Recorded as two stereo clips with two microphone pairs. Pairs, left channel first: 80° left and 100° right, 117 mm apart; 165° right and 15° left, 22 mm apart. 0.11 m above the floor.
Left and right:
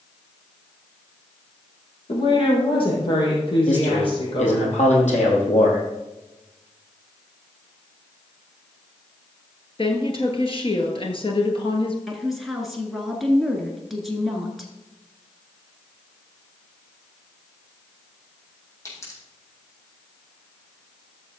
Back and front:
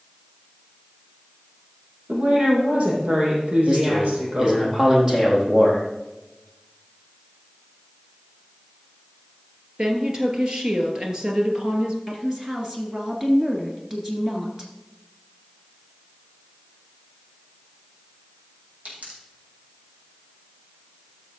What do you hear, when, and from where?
2.1 s a woman speaking: 35° left, 3.5 m
3.7 s a man speaking: 80° left, 3 m
9.8 s a woman speaking: 60° left, 1.7 m
12.1 s a woman speaking: 15° right, 1.3 m
18.9 s a pop: 15° left, 4 m